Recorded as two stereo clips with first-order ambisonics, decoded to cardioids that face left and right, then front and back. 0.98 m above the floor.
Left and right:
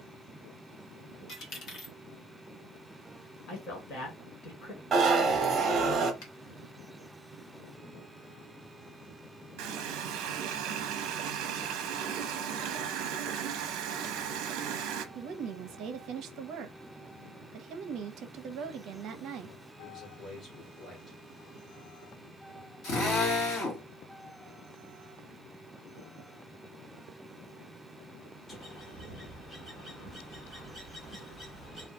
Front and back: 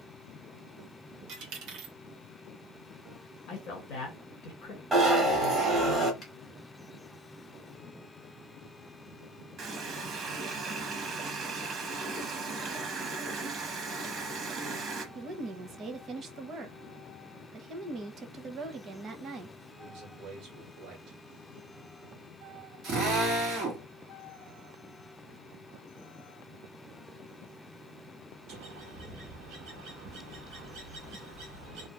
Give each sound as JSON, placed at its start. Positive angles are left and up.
{"t": 1.3, "sound": "a dropped coin", "azimuth_deg": 145, "distance_m": 0.8}
{"t": 3.5, "sound": "a man speaking", "azimuth_deg": 45, "distance_m": 1.4}
{"t": 4.9, "sound": "a zipper", "azimuth_deg": -125, "distance_m": 0.8}
{"t": 6.2, "sound": "a finger snap", "azimuth_deg": 65, "distance_m": 1.1}
{"t": 9.6, "sound": "a running tap", "azimuth_deg": -120, "distance_m": 0.6}
{"t": 15.2, "sound": "a woman speaking", "azimuth_deg": -125, "distance_m": 0.6}
{"t": 19.8, "sound": "a man speaking", "azimuth_deg": 150, "distance_m": 1.5}
{"t": 22.8, "sound": "a drill", "azimuth_deg": 130, "distance_m": 1.4}
{"t": 28.5, "sound": "a bird", "azimuth_deg": 160, "distance_m": 1.1}